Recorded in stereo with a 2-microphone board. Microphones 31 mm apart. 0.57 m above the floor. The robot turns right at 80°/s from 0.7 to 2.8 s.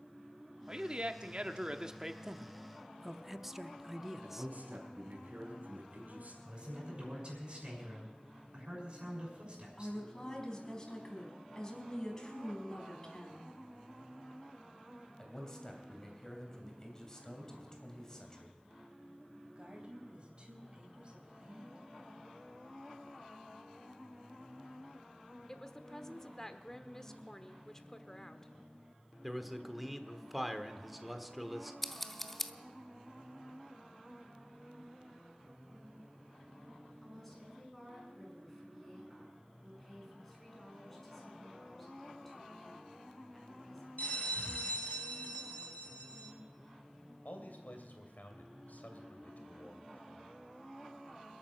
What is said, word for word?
Are you the acting editor of this paper? Seven. Of Abstract Ideas. One step will repair them from the ages. Listen at the door to the staging room. I heard the sound of footsteps. I replied as best I could, as only a true lover can. At one step, we may carry them from the age of stone to the twentieth century. Garden with two acres of land. It was the presence of that grim Miss Corny which put her out. There was a gleam of fire in his lustreless... All these places were founded subsequently to the war.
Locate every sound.
0.7 s a man speaking: 135° right, 0.9 m; by 2.1 s 20° right, 0.9 m
2.2 s a man speaking: 25° right (ahead or behind), 0.7 m; by 4.5 s 10° right (ahead or behind), 0.7 m
4.2 s a man speaking: 65° right (ahead or behind), 4.5 m
6.5 s a man speaking: 35° right (ahead or behind), 6.5 m
9.8 s a woman speaking: 25° left (ahead or behind), 4 m
15.2 s a man speaking: 20° left (ahead or behind), 2.5 m
19.4 s a woman speaking: 40° right (ahead or behind), 4 m
25.5 s a woman speaking: 20° left (ahead or behind), 1.2 m
29.2 s a man speaking: 5° right (ahead or behind), 1.2 m
31.8 s scissors: 10° left (ahead or behind), 0.6 m
37.0 s a woman speaking: 5° left (ahead or behind), 5.5 m
44.0 s a bell: 60° left (ahead or behind), 1.8 m
47.2 s a man speaking: 70° left (ahead or behind), 2.5 m